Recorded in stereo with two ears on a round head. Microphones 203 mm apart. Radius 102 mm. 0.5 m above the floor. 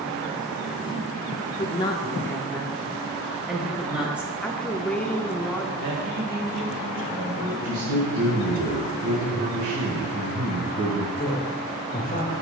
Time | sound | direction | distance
1.5 | a woman speaking | 20° left (ahead or behind) | 0.8 m
4.4 | a woman speaking | 5° left (ahead or behind) | 0.7 m
5.8 | a man speaking | 55° right (ahead or behind) | 2 m
7.6 | a man speaking | 75° right (ahead or behind) | 3 m
11.2 | a woman speaking | 40° left (ahead or behind) | 1.8 m